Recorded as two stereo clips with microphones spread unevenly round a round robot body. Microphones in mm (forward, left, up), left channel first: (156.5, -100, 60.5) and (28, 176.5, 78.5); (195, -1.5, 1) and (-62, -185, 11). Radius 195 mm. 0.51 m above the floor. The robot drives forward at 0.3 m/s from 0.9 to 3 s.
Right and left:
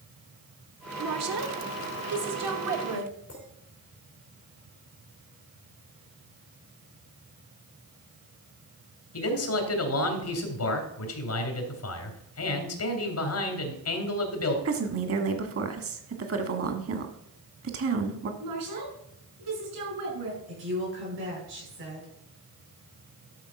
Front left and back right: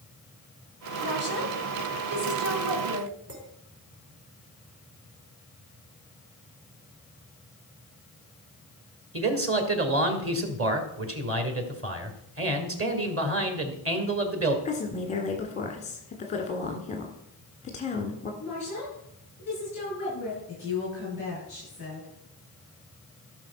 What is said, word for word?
Marcia, this is John Whitworth. He then selected a long piece of bark, which he lighted at the fire, and, standing behind an angle of the building... Presently there lay before us, at the foot of a long hill, the town where... Marcia, this is Joan Whitworth. If you will come back, she said.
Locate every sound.
1.0 s a woman speaking: 150° left, 1.6 m; by 3.1 s 160° left, 2 m
3.3 s a clink: 130° right, 4.5 m
9.1 s a man speaking: 100° right, 2.5 m
14.7 s a woman speaking: 95° left, 1.5 m
18.4 s a woman speaking: 110° left, 6 m
20.5 s a woman speaking: 130° left, 7.5 m